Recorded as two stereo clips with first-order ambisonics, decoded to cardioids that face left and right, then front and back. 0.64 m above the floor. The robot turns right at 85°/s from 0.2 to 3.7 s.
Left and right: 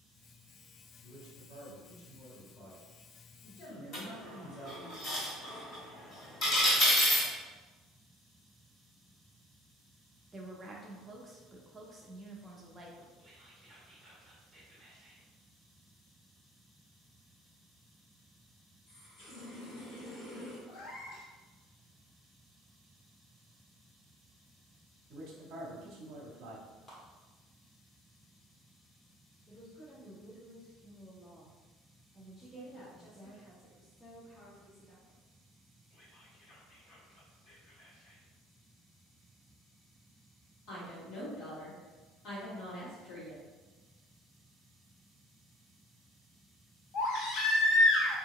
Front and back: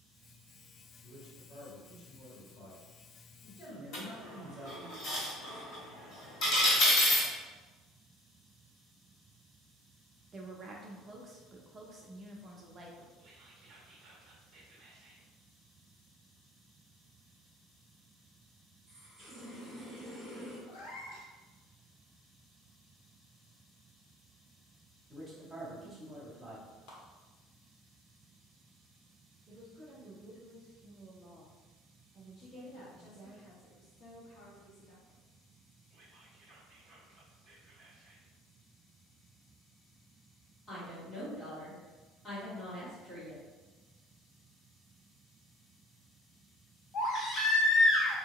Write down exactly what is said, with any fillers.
They were wrapped in cloaks, with cloaks and uniforms alike. To which the barber, kissing boy, replied, "It was good on your widow's funeral law." And when she gave it up, just because it was so powerfully seductive. I don't know, daughter. I have not asked her yet.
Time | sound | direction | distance
1.0 | a man speaking | 145° right | 1.9 m
3.9 | a dropped coin | 45° left | 1.5 m
10.3 | a woman speaking | 150° right | 0.5 m
13.2 | whispering | 165° right | 0.7 m
18.9 | a running tap | 90° left | 1.9 m
20.7 | a cat meowing | 35° left | 1.0 m
25.1 | a man speaking | 100° right | 1.0 m
26.9 | a clap | 15° left | 1.1 m
29.5 | a woman speaking | 160° left | 1.2 m
32.4 | a woman speaking | 20° left | 0.8 m
35.9 | whispering | 120° left | 1.5 m
40.7 | a woman speaking | 75° left | 1.9 m
46.9 | a baby crying | 60° left | 0.9 m